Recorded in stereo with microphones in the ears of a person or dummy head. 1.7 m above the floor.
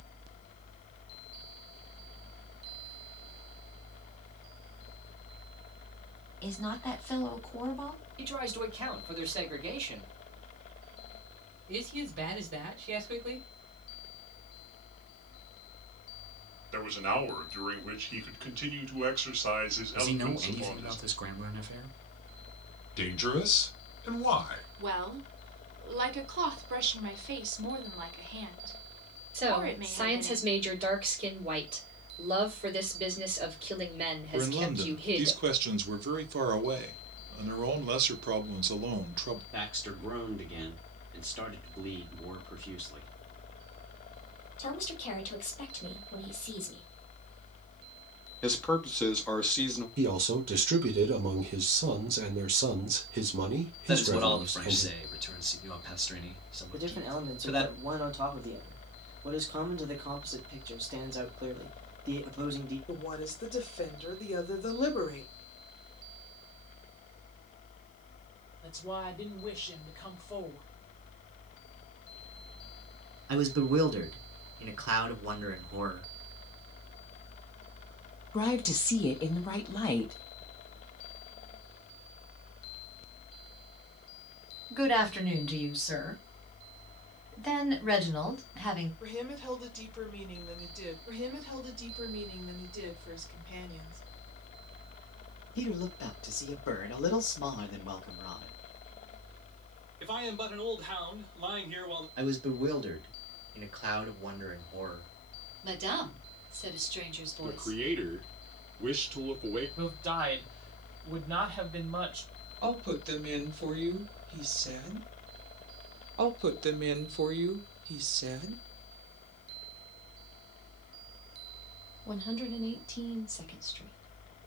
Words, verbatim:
Is not that fellow Corvo? He tries to account for their segregation. Is he as bad as that? She asked quickly. There was an hour during which he could continue to exercise his eloquence. Does he know anything about this Grambling affair? Dangerous? And why? Well, like a cloth brushing my face more than like a hand. So, science has made your dark skin white. Love for this business of killing men has kept London. you hid. These questions were very far away, and their own lesser problems alone troubled. Baxter groaned again and started to bleed more profusely. Tell Mister Carey to expect me when he sees me. His purposes are seasonal. He also distributed among his sons and their sons his money, his That is what all the French say, returned Signor Pastrini. The different elements are that one on top of the other. What is common to the composite picture stands out clearly. The opposing deep. One is the defender, the other the liberator. That's why I didn't wish him to come forward. I was bewildered, in a cloud of wonder and horror. Strive to see it in the right light. Good afternoon to you, sir. Then Reginald, having... For him it held a deeper meaning than it did. For him it held a deeper meaning than it did for his companions. Peter looked up to see a bird a little smaller than Welcome Robin. If I am but an old hound, lying here while... I was bewildered, in a cloud of wonder and horror. Madame, said a stranger's voice. The Creator wished to look away. Who have died would not have been much. I'll put them in for you, he said. I'll put them in for you, he said. one hundred eighteen Second Street.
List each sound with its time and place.
6.4 s a woman speaking: 10° left (ahead or behind), 0.8 m
8.2 s a man speaking: 30° right (ahead or behind), 2 m
11.7 s a man speaking: 50° right (ahead or behind), 1.5 m
16.7 s a man speaking: 50° right (ahead or behind), 1.6 m
19.9 s a man speaking: 55° right (ahead or behind), 0.9 m
23.0 s a man speaking: 70° left (ahead or behind), 1.2 m
24.8 s a woman speaking: 60° right (ahead or behind), 0.7 m
29.3 s a woman speaking: 35° right (ahead or behind), 1.8 m
34.3 s a man speaking: 55° right (ahead or behind), 0.6 m
39.5 s a man speaking: 5° right (ahead or behind), 1.1 m
44.6 s a woman speaking: 40° left (ahead or behind), 1.2 m
48.4 s a man speaking: 5° left (ahead or behind), 0.8 m
50.0 s a man speaking: 40° right (ahead or behind), 0.6 m
53.9 s a man speaking: centre (ahead or behind), 1.3 m
56.7 s a man speaking: 20° right (ahead or behind), 0.9 m
62.9 s a woman speaking: 30° left (ahead or behind), 0.6 m
68.6 s a woman speaking: 15° left (ahead or behind), 0.7 m
73.3 s a man speaking: 75° right (ahead or behind), 1.2 m
78.3 s a woman speaking: 20° left (ahead or behind), 0.6 m
84.7 s a woman speaking: centre (ahead or behind), 0.8 m
89.0 s a woman speaking: 10° left (ahead or behind), 1.1 m
91.1 s a woman speaking: 35° right (ahead or behind), 1.7 m
95.5 s a man speaking: 85° left, 0.6 m
100.0 s a man speaking: 35° right (ahead or behind), 1.7 m
102.2 s a man speaking: 35° right (ahead or behind), 1.4 m
105.6 s a woman speaking: 45° right (ahead or behind), 1.4 m
107.4 s a man speaking: 50° right (ahead or behind), 2 m
109.8 s a man speaking: 10° right (ahead or behind), 1.6 m
112.6 s a woman speaking: 55° right (ahead or behind), 1.8 m
116.2 s a woman speaking: 65° right (ahead or behind), 0.6 m
122.0 s a woman speaking: 20° left (ahead or behind), 0.7 m